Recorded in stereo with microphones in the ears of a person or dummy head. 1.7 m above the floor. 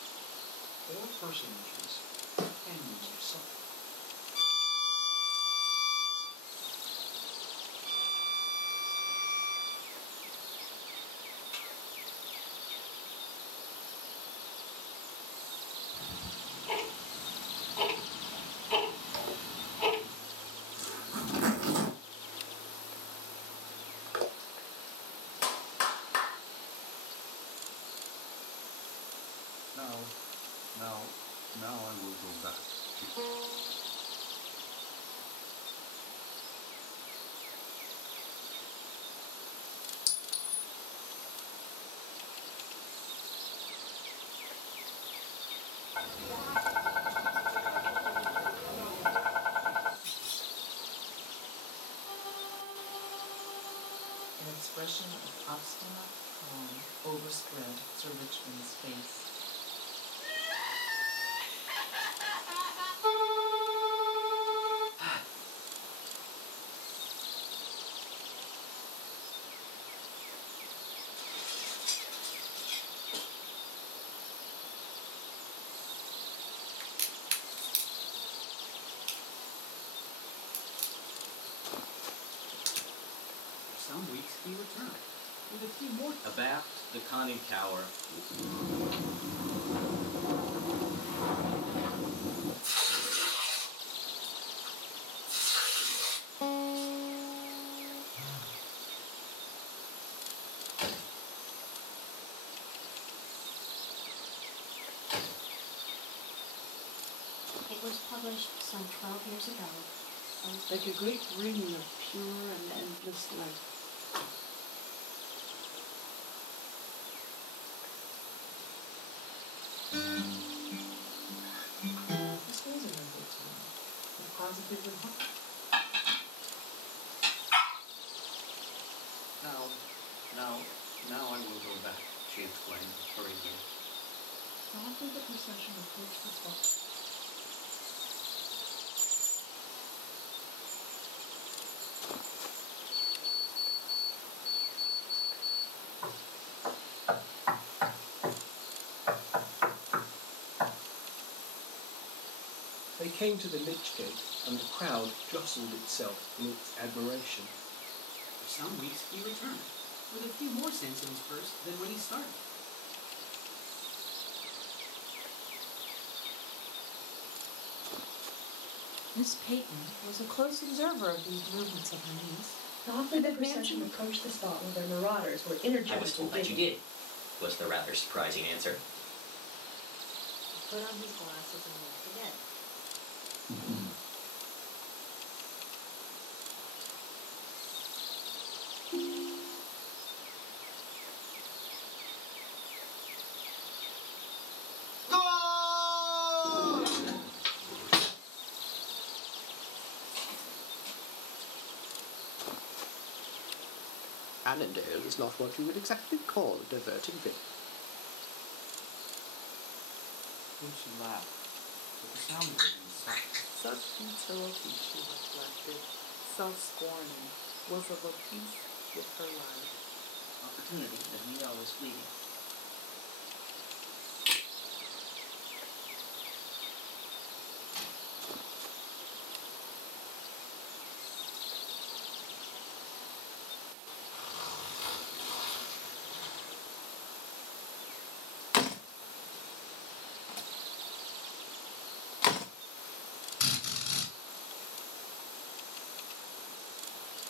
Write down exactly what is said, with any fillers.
There are personages, companions or something. Now, now, now I will go back. An expression of obstinate calm overspread Sir Richmond's face. Some weeks he returned, with a few more abaft the conning tower. It was published some twelve years ago. Like a great ring of pure and endless light. This was a lovely time. It positively hot. Now, now, now I will go back, she exclaimed hurriedly. Softly the procession approached the spot. They came to the Lich Gate, and the crowd jostled itself in its admiration. For some weeks he returned, with a few more cents in his purse than when he started. Miss Peyton was a close observer of these movements of her niece. Softly the procession approached the spot where their marauders were energetic. I was told that you did, was the rather surprising answer. He put on his glasses and went to bed. Annandale is not what you would exactly call a diverting village. She laughed, but the sound of it was soft. Such futility, she reflected. Self-scorning was of a piece with her life. Opportunity that he always fleeting.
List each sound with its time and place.
0.9 s a man speaking: 5° left (ahead or behind), 2.5 m
2.4 s a bird: 45° right (ahead or behind), 0.7 m
4.3 s a violin: 45° left (ahead or behind), 1.3 m
7.8 s a violin: 25° right (ahead or behind), 1.4 m
11.5 s a snare drum: 15° right (ahead or behind), 3 m
15.9 s ticking: 5° left (ahead or behind), 2.5 m
19.1 s a zipper: 60° right (ahead or behind), 0.6 m
25.4 s a clap: 50° left (ahead or behind), 0.7 m
29.8 s a man speaking: 20° right (ahead or behind), 0.6 m
33.2 s a piano: 25° right (ahead or behind), 0.5 m
40.1 s a clink: 60° left (ahead or behind), 1.1 m
46.0 s tapping: 10° right (ahead or behind), 1.5 m
50.0 s a clunk: 40° left (ahead or behind), 2 m
52.0 s a violin: 25° left (ahead or behind), 2 m
54.4 s a woman speaking: 35° right (ahead or behind), 1.0 m
60.2 s crying: centre (ahead or behind), 0.9 m
63.0 s a violin: 20° right (ahead or behind), 1.8 m
65.0 s a gasp: 70° left (ahead or behind), 0.7 m
71.2 s dishes clattering: 35° left (ahead or behind), 1.2 m
76.8 s a crack: 40° right (ahead or behind), 1.2 m
83.5 s a man speaking: 50° left (ahead or behind), 1.2 m
86.2 s a man speaking: 65° right (ahead or behind), 0.8 m
88.3 s snoring: 25° right (ahead or behind), 1.9 m
92.6 s tearing paper: 25° right (ahead or behind), 2 m
96.4 s a guitar: 30° left (ahead or behind), 0.6 m
98.1 s a phone buzzing: 35° left (ahead or behind), 0.8 m
100.8 s a door slam: 35° left (ahead or behind), 2 m
107.7 s a woman speaking: 10° left (ahead or behind), 3 m
110.7 s a woman speaking: 15° left (ahead or behind), 3 m
114.0 s a splash: 5° left (ahead or behind), 1.0 m
119.9 s a guitar: 15° right (ahead or behind), 1.2 m
122.5 s a woman speaking: 75° left (ahead or behind), 1.6 m
125.2 s dishes clattering: 35° right (ahead or behind), 1.3 m
127.5 s a dog barking: 15° left (ahead or behind), 1.9 m
129.4 s a man speaking: 50° left (ahead or behind), 1.5 m
134.7 s a woman speaking: 20° left (ahead or behind), 1.5 m
136.6 s dishes clattering: 35° right (ahead or behind), 1.1 m
142.9 s an alarm clock: 10° left (ahead or behind), 1.8 m
146.0 s knocking: 20° right (ahead or behind), 1.6 m
153.0 s a man speaking: 10° right (ahead or behind), 0.6 m
158.4 s a man speaking: 25° left (ahead or behind), 3.5 m
169.2 s a woman speaking: 60° left (ahead or behind), 0.7 m
172.9 s a woman speaking: 5° right (ahead or behind), 2.5 m
175.9 s a man speaking: 20° right (ahead or behind), 1.7 m
180.5 s a woman speaking: 15° right (ahead or behind), 1.4 m
183.5 s breathing: 20° right (ahead or behind), 0.7 m
188.9 s a ringtone: 25° left (ahead or behind), 2.5 m
195.1 s a shout: 10° right (ahead or behind), 2 m
196.4 s a drawer: 25° left (ahead or behind), 2 m
199.8 s a rattle: 15° left (ahead or behind), 2.5 m
204.4 s a man speaking: 65° left (ahead or behind), 0.5 m
210.6 s a man speaking: 50° left (ahead or behind), 1.0 m
212.2 s chewing: 15° left (ahead or behind), 1.9 m
213.6 s a woman speaking: 45° left (ahead or behind), 0.5 m
220.4 s a man speaking: 25° left (ahead or behind), 3 m
224.3 s a camera shutter: centre (ahead or behind), 0.9 m
227.8 s a microwave: 10° right (ahead or behind), 3 m
234.1 s a zipper: 40° left (ahead or behind), 2.0 m
238.5 s a door slam: 30° left (ahead or behind), 0.6 m
243.4 s a drill: 70° left (ahead or behind), 1.8 m